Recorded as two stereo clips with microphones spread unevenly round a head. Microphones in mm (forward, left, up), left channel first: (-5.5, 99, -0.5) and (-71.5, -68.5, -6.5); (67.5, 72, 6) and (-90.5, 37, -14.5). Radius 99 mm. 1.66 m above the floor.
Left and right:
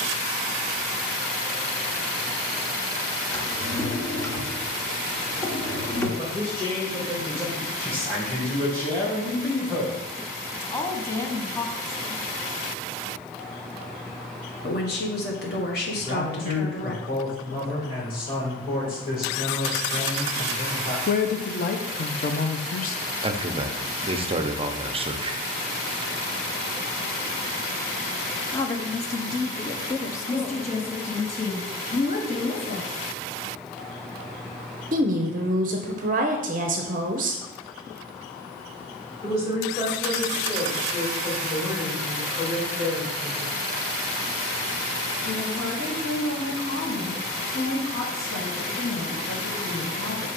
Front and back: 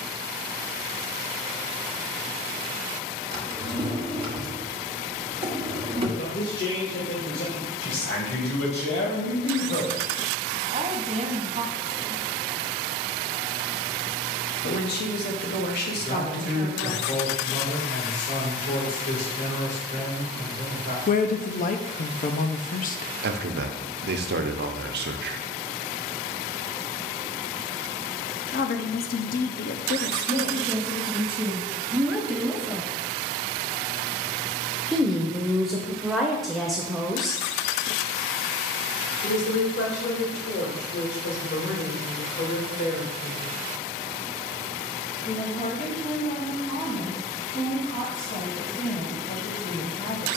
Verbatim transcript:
This change I can do something. She sank into a chair and we leave her. Oh, damn. But when she was at the door, she stopped and turned around. Both mother and son towards this generous friend and then back. Where did the light come from on the first? After that, they started on their search. Albert must indeed be a bitter smith. You would be with it. He knew the rules of propriety, I suppose. It is the responsibility of the church to respect the women and the holy parents. We have hardly been on the common, turning hot slave at the moment like the green house.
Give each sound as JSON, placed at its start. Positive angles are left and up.
{"t": 3.3, "sound": "a drawer", "azimuth_deg": 135, "distance_m": 1.6}
{"t": 6.2, "sound": "a man speaking", "azimuth_deg": -10, "distance_m": 1.3}
{"t": 7.8, "sound": "a man speaking", "azimuth_deg": -15, "distance_m": 1.9}
{"t": 10.5, "sound": "a woman speaking", "azimuth_deg": 145, "distance_m": 1.2}
{"t": 14.6, "sound": "a woman speaking", "azimuth_deg": 25, "distance_m": 1.4}
{"t": 15.9, "sound": "a man speaking", "azimuth_deg": 5, "distance_m": 3.5}
{"t": 21.1, "sound": "a woman speaking", "azimuth_deg": 30, "distance_m": 0.6}
{"t": 23.2, "sound": "a man speaking", "azimuth_deg": -170, "distance_m": 0.7}
{"t": 28.5, "sound": "a woman speaking", "azimuth_deg": -5, "distance_m": 0.5}
{"t": 30.3, "sound": "a woman speaking", "azimuth_deg": 105, "distance_m": 2.5}
{"t": 34.9, "sound": "a woman speaking", "azimuth_deg": -75, "distance_m": 0.6}
{"t": 39.2, "sound": "a woman speaking", "azimuth_deg": -5, "distance_m": 2.5}
{"t": 45.2, "sound": "a woman speaking", "azimuth_deg": 45, "distance_m": 2.5}